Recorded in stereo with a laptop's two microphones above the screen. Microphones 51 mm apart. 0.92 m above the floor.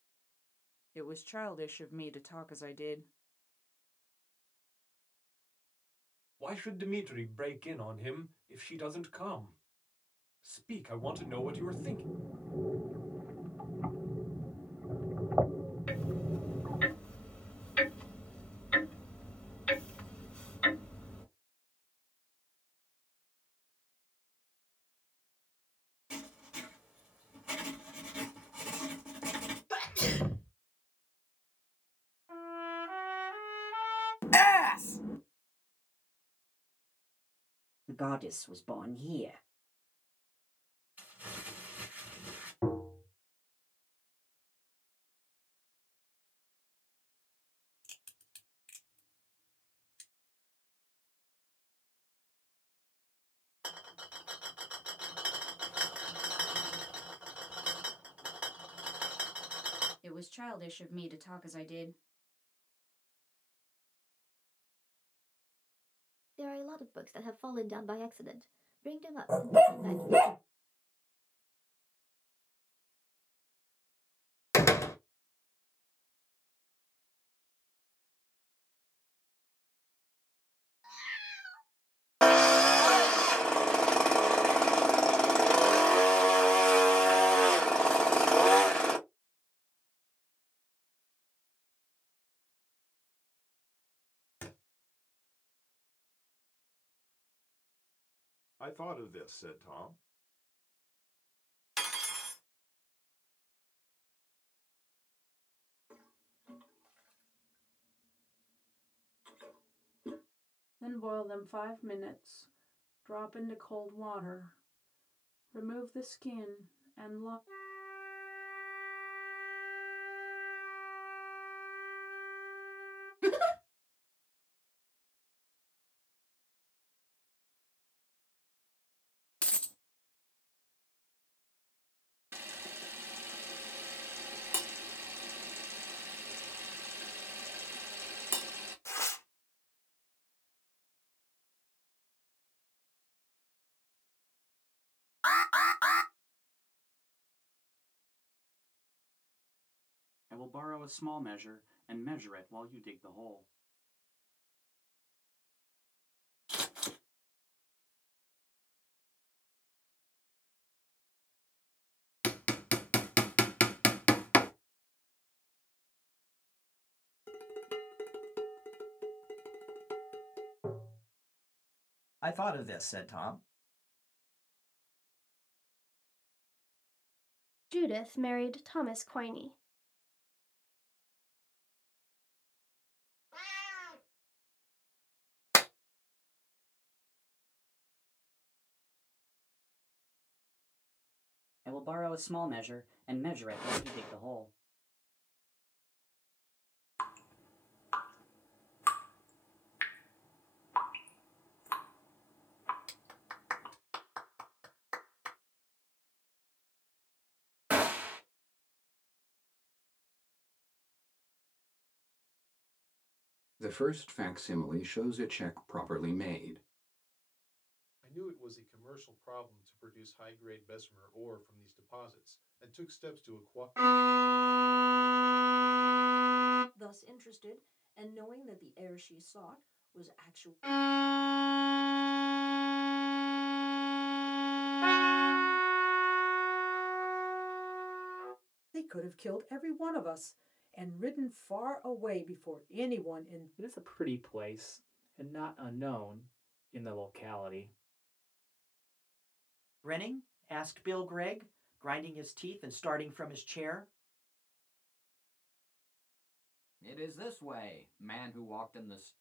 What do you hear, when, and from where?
0.9 s a woman speaking: 55° left (ahead or behind), 0.5 m
6.4 s a man speaking: 20° right (ahead or behind), 1.9 m
11.0 s breathing: 30° right (ahead or behind), 1.1 m
15.9 s ticking: 20° left (ahead or behind), 1.8 m
26.1 s writing: 15° right (ahead or behind), 1.7 m
29.7 s a sneeze: 25° left (ahead or behind), 1.1 m
32.3 s a trumpet: 40° right (ahead or behind), 1.3 m
34.2 s a shout: 50° left (ahead or behind), 0.6 m
37.9 s a man speaking: 10° right (ahead or behind), 1.2 m
41.0 s crumpling: 35° right (ahead or behind), 1.8 m
42.6 s tapping: 15° right (ahead or behind), 1.9 m
47.8 s a crack: 15° left (ahead or behind), 1.1 m
53.6 s a rattle: 25° right (ahead or behind), 1.0 m
60.0 s a woman speaking: centre (ahead or behind), 0.9 m
66.4 s a woman speaking: 30° right (ahead or behind), 0.6 m
69.3 s a dog barking: 50° right (ahead or behind), 1.0 m
74.5 s a door slam: 85° left, 0.6 m
80.8 s a cat meowing: 15° right (ahead or behind), 1.1 m
82.2 s a drill: 10° left (ahead or behind), 1.5 m
94.4 s a thud: 35° left (ahead or behind), 1.0 m
98.6 s a man speaking: 35° left (ahead or behind), 0.6 m
101.8 s cutlery clinking: centre (ahead or behind), 0.9 m
105.9 s a toilet flushing: 25° right (ahead or behind), 0.8 m
110.8 s a woman speaking: 20° left (ahead or behind), 1.5 m
117.5 s a flute: 25° left (ahead or behind), 0.9 m
123.2 s a giggle: 35° right (ahead or behind), 1.5 m
129.4 s a dropped coin: 25° left (ahead or behind), 0.5 m
132.3 s a camera shutter: 55° right (ahead or behind), 0.8 m
138.8 s tearing paper: 65° left (ahead or behind), 0.5 m
145.2 s an alarm: 30° left (ahead or behind), 0.6 m
150.3 s a man speaking: 35° right (ahead or behind), 1.6 m
156.5 s scissors: 15° right (ahead or behind), 1.9 m
162.2 s hammering: 30° left (ahead or behind), 0.6 m
167.3 s dishes clattering: 45° left (ahead or behind), 0.5 m
170.6 s tapping: 55° right (ahead or behind), 0.9 m
172.2 s a man speaking: 60° left (ahead or behind), 0.8 m
177.7 s a woman speaking: 10° left (ahead or behind), 0.7 m
183.3 s a cat meowing: 5° left (ahead or behind), 1.5 m
185.5 s a clap: 65° left (ahead or behind), 0.7 m
191.7 s a man speaking: 45° right (ahead or behind), 1.2 m
193.5 s a whoosh: 15° left (ahead or behind), 1.3 m
197.0 s dripping: 50° left (ahead or behind), 0.6 m
202.9 s a clap: 20° right (ahead or behind), 1.1 m
207.7 s a gunshot: 35° right (ahead or behind), 0.9 m
213.6 s a man speaking: 10° right (ahead or behind), 0.8 m
218.0 s a man speaking: 25° left (ahead or behind), 1.0 m
223.8 s a violin: 65° right (ahead or behind), 0.6 m
226.8 s a woman speaking: 5° right (ahead or behind), 1.6 m
230.6 s a violin: 25° left (ahead or behind), 0.6 m
234.8 s a trumpet: 35° left (ahead or behind), 1.0 m
238.7 s a woman speaking: centre (ahead or behind), 1.4 m
243.6 s a man speaking: 10° right (ahead or behind), 1.4 m
249.8 s a man speaking: 30° right (ahead or behind), 0.9 m
256.8 s a man speaking: 45° left (ahead or behind), 1.0 m